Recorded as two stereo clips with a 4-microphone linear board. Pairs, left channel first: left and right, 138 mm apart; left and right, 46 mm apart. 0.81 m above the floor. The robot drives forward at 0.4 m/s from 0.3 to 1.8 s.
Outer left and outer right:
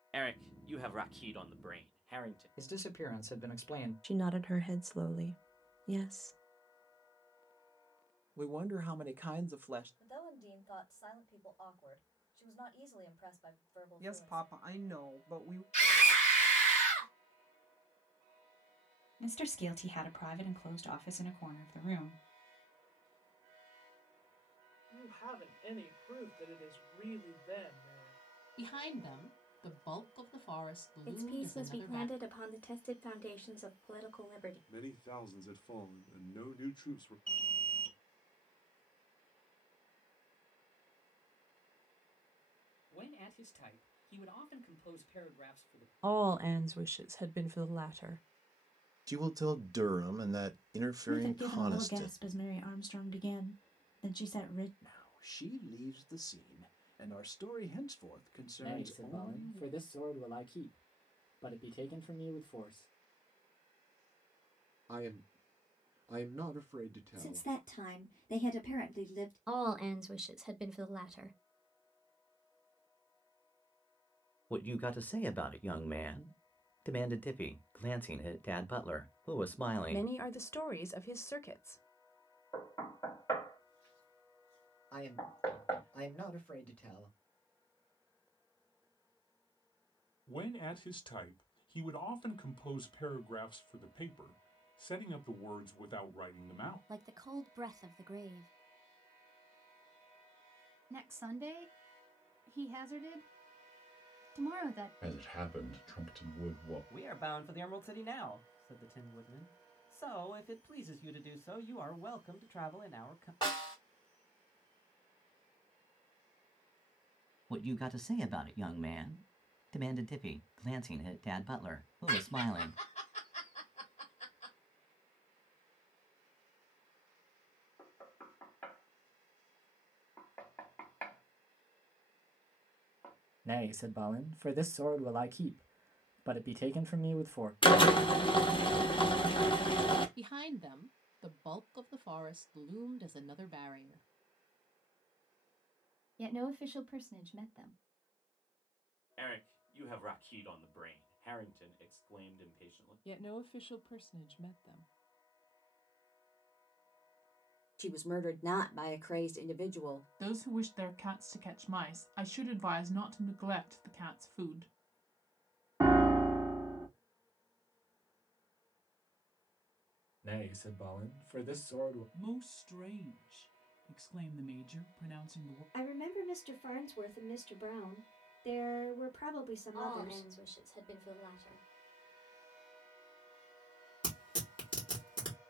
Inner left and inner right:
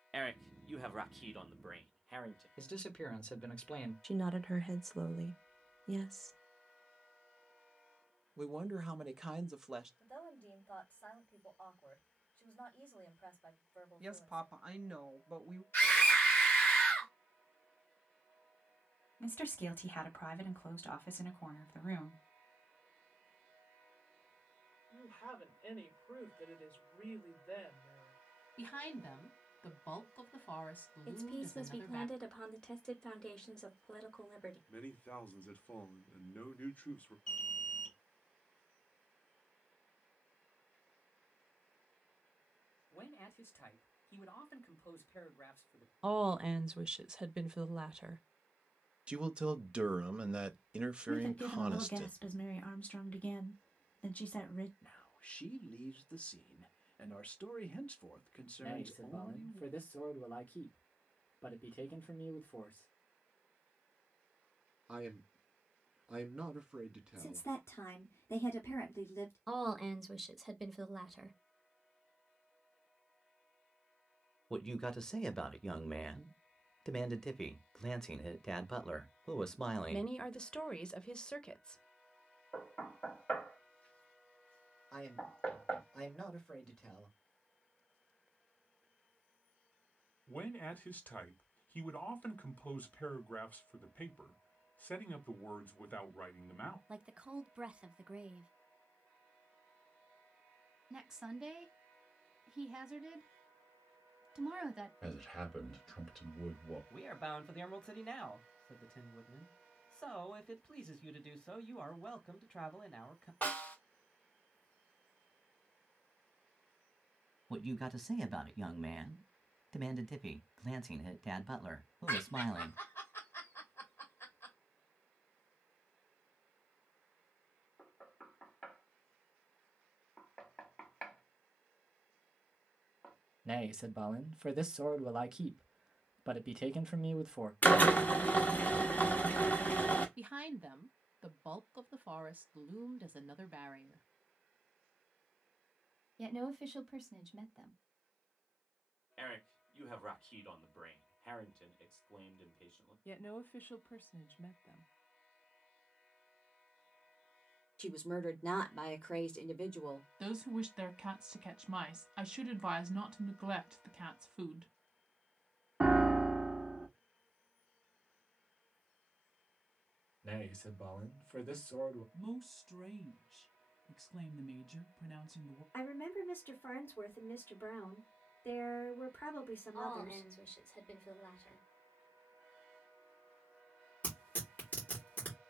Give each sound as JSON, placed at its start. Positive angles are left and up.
{"t": 0.1, "sound": "a man speaking", "side_deg": -5, "distance_m": 0.5}
{"t": 2.6, "sound": "a man speaking", "side_deg": 20, "distance_m": 0.9}
{"t": 4.0, "sound": "a woman speaking", "side_deg": 0, "distance_m": 0.5}
{"t": 8.4, "sound": "a woman speaking", "side_deg": -15, "distance_m": 0.6}
{"t": 10.0, "sound": "a woman speaking", "side_deg": 25, "distance_m": 3.0}
{"t": 14.0, "sound": "a woman speaking", "side_deg": -20, "distance_m": 0.6}
{"t": 15.7, "sound": "a scream", "side_deg": 50, "distance_m": 3.0}
{"t": 19.2, "sound": "a woman speaking", "side_deg": 50, "distance_m": 1.5}
{"t": 24.9, "sound": "a woman speaking", "side_deg": 30, "distance_m": 3.5}
{"t": 28.6, "sound": "a woman speaking", "side_deg": 40, "distance_m": 1.2}
{"t": 31.1, "sound": "a woman speaking", "side_deg": 15, "distance_m": 1.5}
{"t": 34.7, "sound": "a man speaking", "side_deg": 30, "distance_m": 0.9}
{"t": 37.3, "sound": "an alarm", "side_deg": 10, "distance_m": 1.8}
{"t": 42.9, "sound": "a man speaking", "side_deg": 60, "distance_m": 1.4}
{"t": 46.0, "sound": "a woman speaking", "side_deg": -20, "distance_m": 0.5}
{"t": 49.1, "sound": "a man speaking", "side_deg": -25, "distance_m": 0.5}
{"t": 51.1, "sound": "a woman speaking", "side_deg": 30, "distance_m": 1.0}
{"t": 54.8, "sound": "a man speaking", "side_deg": 25, "distance_m": 0.8}
{"t": 58.6, "sound": "a man speaking", "side_deg": 35, "distance_m": 0.8}
{"t": 64.9, "sound": "a man speaking", "side_deg": -20, "distance_m": 1.4}
{"t": 67.2, "sound": "a woman speaking", "side_deg": 75, "distance_m": 1.8}
{"t": 69.5, "sound": "a woman speaking", "side_deg": -5, "distance_m": 0.8}
{"t": 74.5, "sound": "a man speaking", "side_deg": 10, "distance_m": 0.6}
{"t": 79.9, "sound": "a woman speaking", "side_deg": 20, "distance_m": 0.5}
{"t": 82.5, "sound": "knocking", "side_deg": 25, "distance_m": 3.0}
{"t": 84.9, "sound": "a man speaking", "side_deg": 10, "distance_m": 2.0}
{"t": 90.3, "sound": "a man speaking", "side_deg": 35, "distance_m": 1.0}
{"t": 96.9, "sound": "a woman speaking", "side_deg": -25, "distance_m": 0.5}
{"t": 100.9, "sound": "a woman speaking", "side_deg": -20, "distance_m": 0.9}
{"t": 105.0, "sound": "a man speaking", "side_deg": 0, "distance_m": 2.0}
{"t": 106.9, "sound": "a man speaking", "side_deg": 20, "distance_m": 1.0}
{"t": 113.4, "sound": "a snare drum", "side_deg": 35, "distance_m": 3.5}
{"t": 117.5, "sound": "a man speaking", "side_deg": 5, "distance_m": 0.8}
{"t": 122.1, "sound": "laughter", "side_deg": 55, "distance_m": 3.0}
{"t": 127.8, "sound": "knocking", "side_deg": 15, "distance_m": 1.2}
{"t": 133.4, "sound": "a man speaking", "side_deg": -20, "distance_m": 0.7}
{"t": 137.6, "sound": "a drill", "side_deg": 40, "distance_m": 0.8}
{"t": 140.2, "sound": "a woman speaking", "side_deg": -35, "distance_m": 0.6}
{"t": 146.2, "sound": "a woman speaking", "side_deg": -10, "distance_m": 1.2}
{"t": 149.2, "sound": "a man speaking", "side_deg": 15, "distance_m": 2.0}
{"t": 153.1, "sound": "a woman speaking", "side_deg": 40, "distance_m": 0.6}
{"t": 157.8, "sound": "a woman speaking", "side_deg": 20, "distance_m": 1.0}
{"t": 160.2, "sound": "a woman speaking", "side_deg": -20, "distance_m": 0.8}
{"t": 165.8, "sound": "a piano", "side_deg": -20, "distance_m": 1.0}
{"t": 170.2, "sound": "a man speaking", "side_deg": 15, "distance_m": 2.0}
{"t": 172.1, "sound": "a woman speaking", "side_deg": 0, "distance_m": 1.0}
{"t": 175.7, "sound": "a woman speaking", "side_deg": 50, "distance_m": 2.0}
{"t": 179.7, "sound": "a woman speaking", "side_deg": 25, "distance_m": 3.0}
{"t": 184.0, "sound": "tearing paper", "side_deg": 35, "distance_m": 2.5}